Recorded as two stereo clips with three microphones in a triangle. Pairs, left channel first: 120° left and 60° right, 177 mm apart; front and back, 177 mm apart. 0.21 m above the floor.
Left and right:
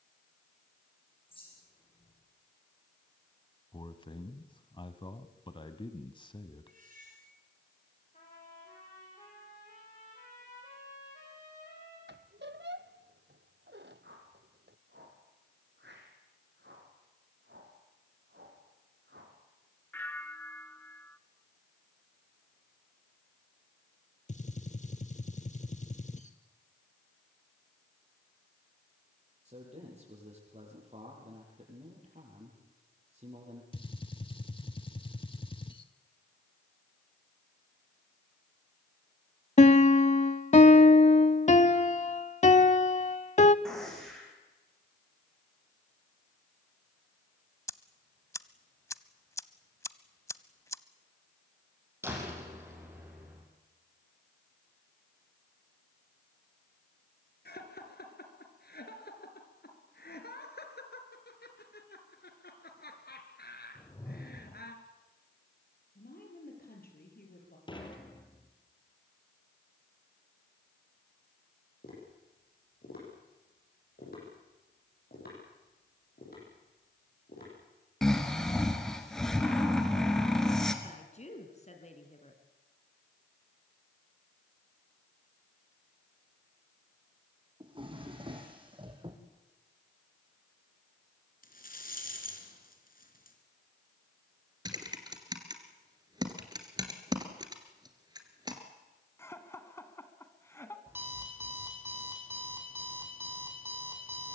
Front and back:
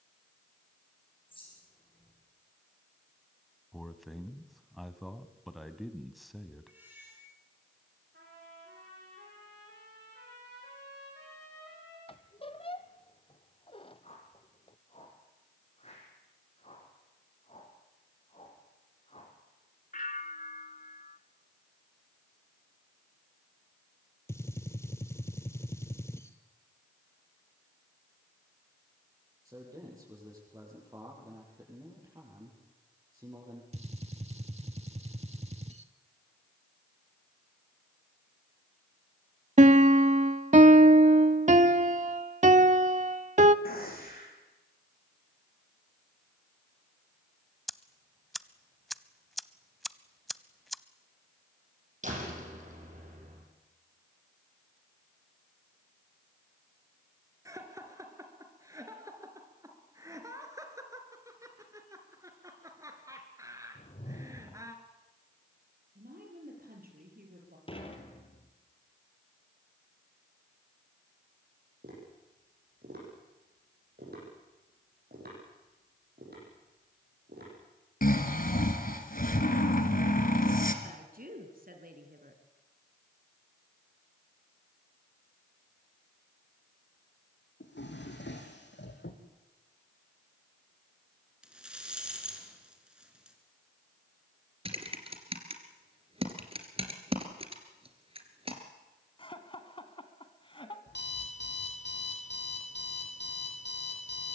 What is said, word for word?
Poor things, I thought, but I didn't say it. So dense was this pleasant fog that I could no time see more than When I'm in the country, he replied. But I do, said Lady Hibbert.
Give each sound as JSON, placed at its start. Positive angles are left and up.
{"t": 1.3, "sound": "a bird", "azimuth_deg": 60, "distance_m": 9.5}
{"t": 3.7, "sound": "a man speaking", "azimuth_deg": 90, "distance_m": 1.3}
{"t": 6.7, "sound": "a squeak", "azimuth_deg": -100, "distance_m": 3.5}
{"t": 8.1, "sound": "a trumpet", "azimuth_deg": 165, "distance_m": 7.5}
{"t": 12.1, "sound": "a squeak", "azimuth_deg": -55, "distance_m": 0.8}
{"t": 14.0, "sound": "a whoosh", "azimuth_deg": -50, "distance_m": 4.0}
{"t": 19.9, "sound": "a bell", "azimuth_deg": 40, "distance_m": 0.7}
{"t": 24.3, "sound": "a gunshot", "azimuth_deg": 75, "distance_m": 1.1}
{"t": 29.4, "sound": "a man speaking", "azimuth_deg": -110, "distance_m": 8.5}
{"t": 33.7, "sound": "a gunshot", "azimuth_deg": 160, "distance_m": 0.8}
{"t": 39.6, "sound": "a piano", "azimuth_deg": 150, "distance_m": 0.6}
{"t": 43.6, "sound": "a gunshot", "azimuth_deg": 35, "distance_m": 6.5}
{"t": 47.7, "sound": "ticking", "azimuth_deg": 90, "distance_m": 0.6}
{"t": 52.0, "sound": "a door slam", "azimuth_deg": -135, "distance_m": 6.0}
{"t": 57.5, "sound": "laughter", "azimuth_deg": 110, "distance_m": 3.0}
{"t": 63.8, "sound": "a whoosh", "azimuth_deg": 50, "distance_m": 2.5}
{"t": 66.0, "sound": "a woman speaking", "azimuth_deg": 150, "distance_m": 6.0}
{"t": 67.7, "sound": "dishes clattering", "azimuth_deg": 60, "distance_m": 3.5}
{"t": 71.8, "sound": "tapping", "azimuth_deg": 150, "distance_m": 9.5}
{"t": 78.0, "sound": "snoring", "azimuth_deg": 35, "distance_m": 2.0}
{"t": 80.8, "sound": "a woman speaking", "azimuth_deg": 160, "distance_m": 2.5}
{"t": 87.6, "sound": "a drawer", "azimuth_deg": 0, "distance_m": 3.0}
{"t": 91.4, "sound": "a rattle", "azimuth_deg": 95, "distance_m": 3.5}
{"t": 94.7, "sound": "typing on a keyboard", "azimuth_deg": -125, "distance_m": 2.5}
{"t": 99.2, "sound": "laughter", "azimuth_deg": 50, "distance_m": 1.9}
{"t": 100.9, "sound": "an alarm clock", "azimuth_deg": 20, "distance_m": 3.0}